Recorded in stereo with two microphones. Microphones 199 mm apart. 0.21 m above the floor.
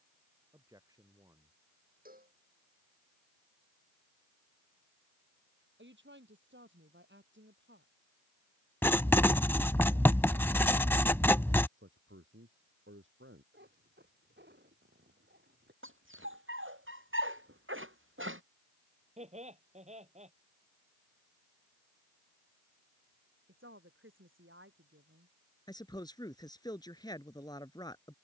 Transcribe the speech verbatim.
Objection one. Are you trying to startle me by acting a part? Such persons are his friends. It's all the Christmassy I could give him. I suppose Ruth has filled your head with a lot of rot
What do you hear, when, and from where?
0.5 s a man speaking: 15° right (ahead or behind); by 1.5 s 20° right (ahead or behind)
2.0 s a cowbell: 45° right (ahead or behind)
5.8 s a woman speaking: 70° right (ahead or behind)
8.8 s writing: 10° left (ahead or behind)
11.8 s a man speaking: 80° right
13.5 s a cat meowing: 60° right (ahead or behind)
15.8 s a dog barking: 85° right
19.2 s laughter: 35° right (ahead or behind)
23.5 s a woman speaking: 85° right
25.7 s a man speaking: 20° left (ahead or behind)